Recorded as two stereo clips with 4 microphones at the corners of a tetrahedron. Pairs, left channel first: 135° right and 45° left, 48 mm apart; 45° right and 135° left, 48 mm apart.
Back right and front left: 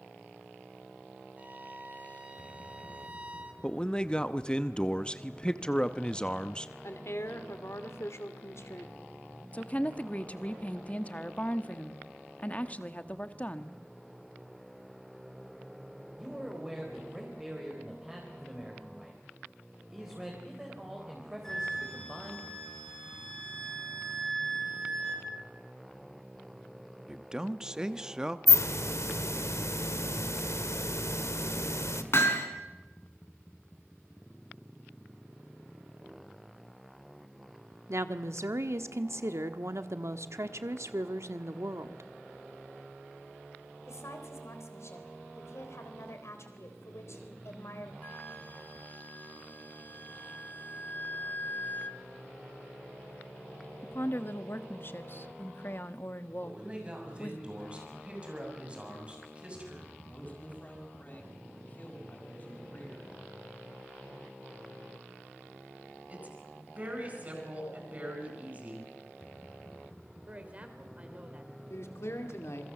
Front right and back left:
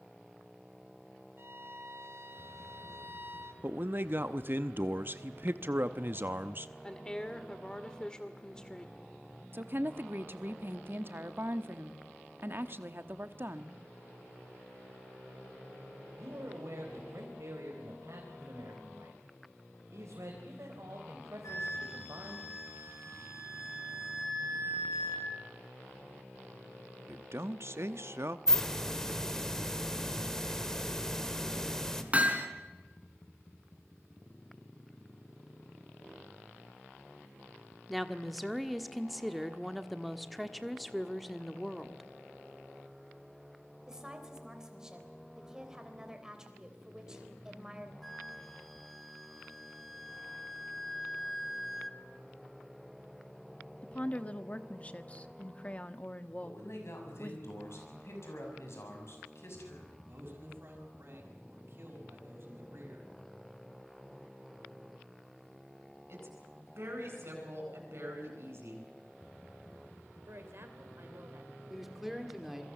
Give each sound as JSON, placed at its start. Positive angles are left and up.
{"t": 1.4, "sound": "a violin", "azimuth_deg": 105, "distance_m": 2.5}
{"t": 3.6, "sound": "a man speaking", "azimuth_deg": 160, "distance_m": 0.7}
{"t": 6.8, "sound": "a woman speaking", "azimuth_deg": -120, "distance_m": 2.0}
{"t": 9.5, "sound": "a woman speaking", "azimuth_deg": 170, "distance_m": 1.2}
{"t": 16.2, "sound": "a man speaking", "azimuth_deg": 125, "distance_m": 3.5}
{"t": 21.4, "sound": "a flute", "azimuth_deg": -55, "distance_m": 8.5}
{"t": 27.1, "sound": "a man speaking", "azimuth_deg": 125, "distance_m": 0.9}
{"t": 28.5, "sound": "a hiss", "azimuth_deg": -125, "distance_m": 1.9}
{"t": 32.1, "sound": "hammering", "azimuth_deg": -165, "distance_m": 3.0}
{"t": 37.9, "sound": "a woman speaking", "azimuth_deg": 45, "distance_m": 1.4}
{"t": 43.9, "sound": "a woman speaking", "azimuth_deg": -150, "distance_m": 3.5}
{"t": 48.0, "sound": "a flute", "azimuth_deg": -130, "distance_m": 1.3}
{"t": 53.8, "sound": "a woman speaking", "azimuth_deg": -105, "distance_m": 1.2}
{"t": 56.4, "sound": "a man speaking", "azimuth_deg": -20, "distance_m": 7.0}
{"t": 60.1, "sound": "a man speaking", "azimuth_deg": 170, "distance_m": 6.5}
{"t": 66.1, "sound": "a woman speaking", "azimuth_deg": 105, "distance_m": 9.5}
{"t": 70.3, "sound": "a man speaking", "azimuth_deg": 105, "distance_m": 4.0}
{"t": 71.7, "sound": "a man speaking", "azimuth_deg": -140, "distance_m": 2.5}